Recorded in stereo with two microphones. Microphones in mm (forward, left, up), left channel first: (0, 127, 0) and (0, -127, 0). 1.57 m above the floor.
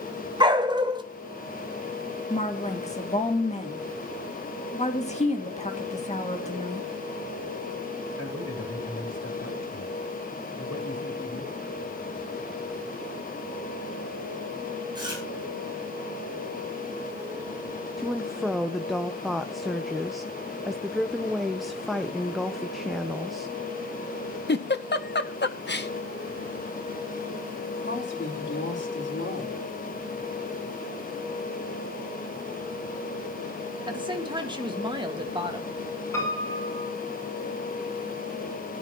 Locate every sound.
0.4 s a dog barking: 15° right (ahead or behind), 1.3 m
2.3 s a woman speaking: 25° left (ahead or behind), 2 m
8.2 s a man speaking: 70° left (ahead or behind), 3 m
14.9 s chewing: 15° right (ahead or behind), 8.5 m
18.0 s a woman speaking: centre (ahead or behind), 0.8 m
24.5 s a giggle: 45° left (ahead or behind), 1.0 m
27.8 s a woman speaking: 45° left (ahead or behind), 4 m
33.9 s a woman speaking: 20° right (ahead or behind), 1.9 m
36.1 s a piano: 10° left (ahead or behind), 5 m